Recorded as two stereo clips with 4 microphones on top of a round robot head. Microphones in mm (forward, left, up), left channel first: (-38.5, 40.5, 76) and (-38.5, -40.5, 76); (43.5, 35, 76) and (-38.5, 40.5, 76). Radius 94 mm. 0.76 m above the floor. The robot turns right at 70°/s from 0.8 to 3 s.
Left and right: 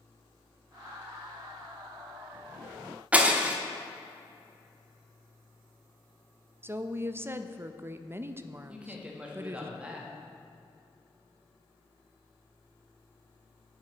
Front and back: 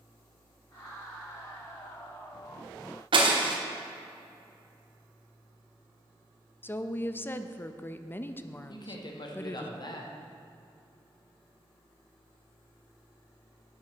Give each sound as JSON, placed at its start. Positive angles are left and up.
{"t": 3.1, "sound": "breaking glass", "azimuth_deg": -165, "distance_m": 1.1}
{"t": 6.6, "sound": "a woman speaking", "azimuth_deg": -50, "distance_m": 0.5}
{"t": 8.7, "sound": "a man speaking", "azimuth_deg": -15, "distance_m": 1.5}